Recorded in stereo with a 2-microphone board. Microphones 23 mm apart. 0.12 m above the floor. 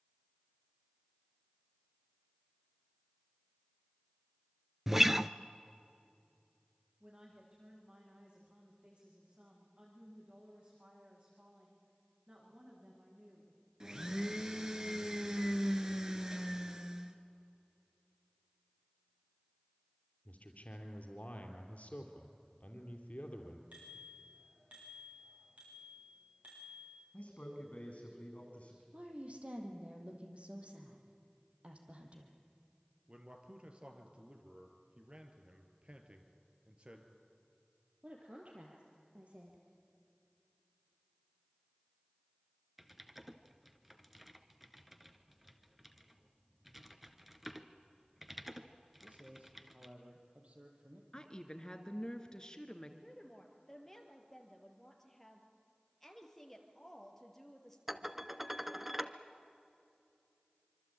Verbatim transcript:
When I had turned mine eyes upon the faces of some, on whom the dolorous fire is falling, not one of them I knew. Mister Channing was lying on his sofa, underneath the other window. I spoke evasively of the... Why are you standing there looking so sad? Asked the hunter. When Wapoota saw his deliverer, he ran to him, panting, and said, What a contrast, I said. This is, however, absurd for me. I even had the nerve to shoot him again. Furthermore, that a man like Benda would want to have anything at all to do with the...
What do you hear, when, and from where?
4.9 s a guitar: 15° right (ahead or behind), 0.6 m
7.0 s a woman speaking: 50° right (ahead or behind), 9.5 m
13.8 s a blender: 25° right (ahead or behind), 1.5 m
20.2 s a man speaking: 65° left (ahead or behind), 2.5 m
23.7 s a bicycle bell: 65° right (ahead or behind), 8 m
27.1 s a man speaking: 60° left (ahead or behind), 6.5 m
28.9 s a woman speaking: 50° right (ahead or behind), 4 m
33.1 s a man speaking: 40° right (ahead or behind), 3 m
38.0 s a woman speaking: 50° right (ahead or behind), 3 m
42.8 s typing on a keyboard: 5° right (ahead or behind), 1.3 m
49.0 s a man speaking: 55° right (ahead or behind), 4.5 m
51.1 s a woman speaking: 25° left (ahead or behind), 2.0 m
53.0 s a woman speaking: 10° left (ahead or behind), 3 m
57.9 s dishes clattering: 10° right (ahead or behind), 1.0 m